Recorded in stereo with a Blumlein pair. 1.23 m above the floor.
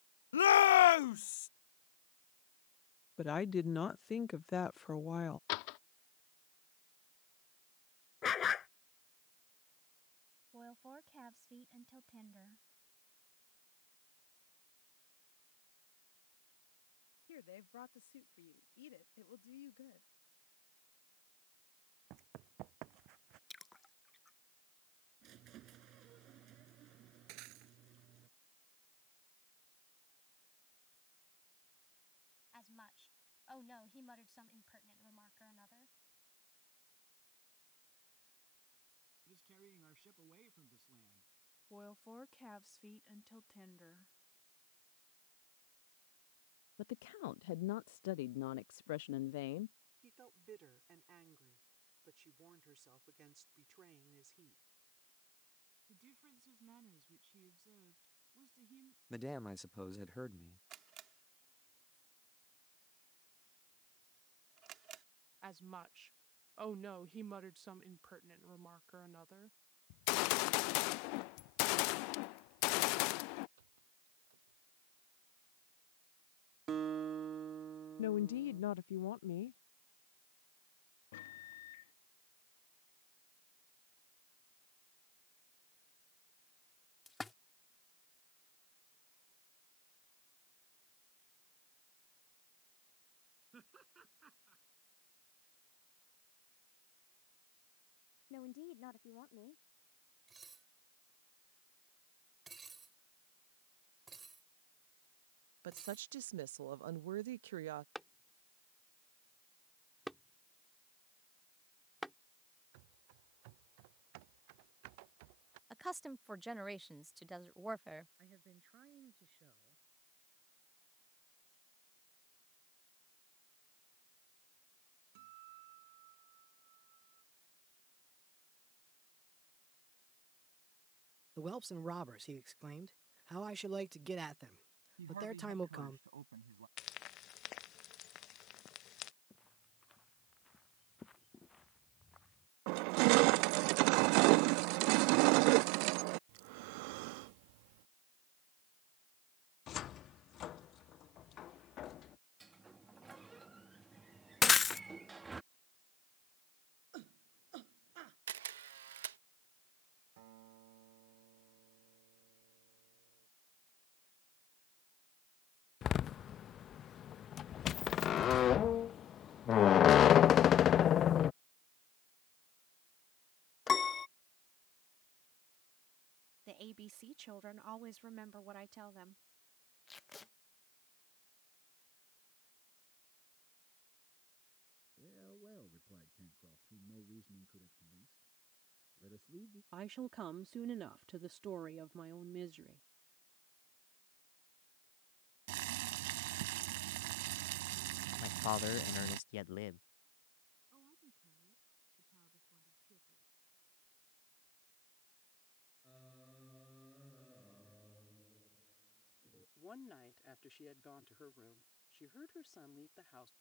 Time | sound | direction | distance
0.3 | a shout | 65° left | ?
3.2 | a woman speaking | 20° left | ?
5.5 | a door slam | 45° left | ?
8.2 | a dog barking | 25° left | ?
10.5 | a woman speaking | 15° right | ?
17.3 | a woman speaking | 55° left | ?
22.1 | running footsteps | 40° right | ?
23.5 | a splash | 10° left | ?
25.2 | a squeak | 35° right | ?
27.3 | breaking glass | 40° right | ?
32.5 | a woman speaking | 5° left | ?
39.3 | a man speaking | 25° right | ?
41.7 | a woman speaking | 5° left | ?
46.8 | a woman speaking | 50° left | ?
50.0 | a woman speaking | 25° right | ?
55.9 | a woman speaking | 25° right | ?
59.1 | a man speaking | 5° left | ?
60.7 | a camera shutter | 30° right | ?
65.4 | a woman speaking | 20° right | ?
69.9 | a gunshot | 45° left | ?
73.6 | a squeak | 60° right | ?
76.7 | a guitar | 25° right | ?
78.0 | a woman speaking | 55° left | ?
81.1 | a microwave | 55° left | ?
87.1 | a splash | 10° left | ?
93.5 | laughter | 15° right | ?
98.3 | a woman speaking | 50° left | ?
100.3 | dishes clattering | 15° right | ?
105.6 | a woman speaking | 55° right | ?
108.0 | a clap | straight ahead | ?
112.7 | running footsteps | 45° right | ?
115.7 | a woman speaking | 5° right | ?
118.2 | a man speaking | 30° right | ?
125.2 | a guitar | 50° right | ?
131.4 | a man speaking | 15° right | ?
135.0 | a man speaking | 65° right | ?
136.8 | frying | 35° left | ?
139.3 | footsteps | 15° left | ?
142.7 | crushing | 45° right | ?
146.3 | breathing | 50° right | ?
149.7 | a cupboard door | 30° left | ?
152.4 | a sliding door | 10° right | ?
154.4 | breaking glass | 20° left | ?
156.9 | a shout | 45° right | ?
158.3 | a camera shutter | 65° right | ?
160.2 | a guitar | 50° right | ?
165.8 | a door slam | 30° left | ?
173.7 | a piano | 20° left | ?
176.5 | a woman speaking | 35° right | ?
179.9 | tape being pulled | 15° left | ?
185.0 | a man speaking | 5° right | ?
189.7 | a woman speaking | 25° right | ?
195.5 | boiling | 50° right | ?
198.2 | a man speaking | 50° left | ?
200.7 | a woman speaking | 30° right | ?
205.8 | singing | straight ahead | ?
209.6 | a woman speaking | 15° left | ?